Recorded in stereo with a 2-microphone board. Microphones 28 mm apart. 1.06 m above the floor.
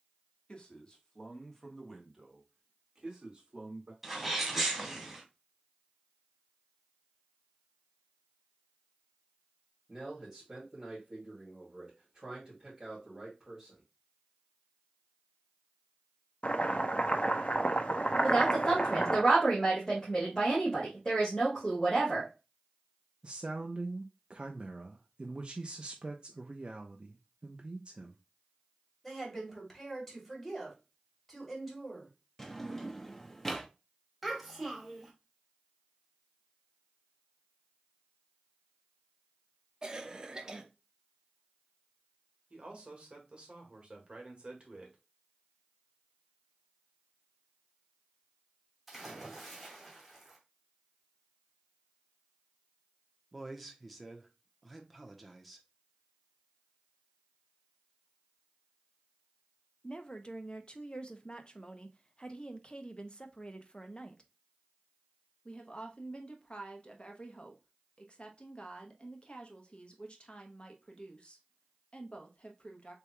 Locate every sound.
0.5 s a man speaking: 40° left (ahead or behind), 1.4 m; by 3.9 s 30° right (ahead or behind), 2.5 m
4.0 s a sneeze: 5° right (ahead or behind), 2.5 m
9.9 s a man speaking: 15° right (ahead or behind), 2 m
16.4 s chopping: 50° left (ahead or behind), 0.5 m
18.2 s a woman speaking: 30° left (ahead or behind), 2 m
23.2 s a man speaking: 40° right (ahead or behind), 0.6 m
29.0 s a woman speaking: 10° left (ahead or behind), 3 m
32.4 s a drawer: 10° left (ahead or behind), 0.8 m
34.2 s a child speaking: centre (ahead or behind), 1.9 m
39.8 s a cough: 30° right (ahead or behind), 0.8 m
42.5 s a man speaking: 40° right (ahead or behind), 1.7 m
48.9 s a splash: centre (ahead or behind), 2.5 m
53.3 s a man speaking: centre (ahead or behind), 0.8 m
59.8 s a woman speaking: 35° left (ahead or behind), 0.7 m
65.5 s a woman speaking: 40° left (ahead or behind), 1.0 m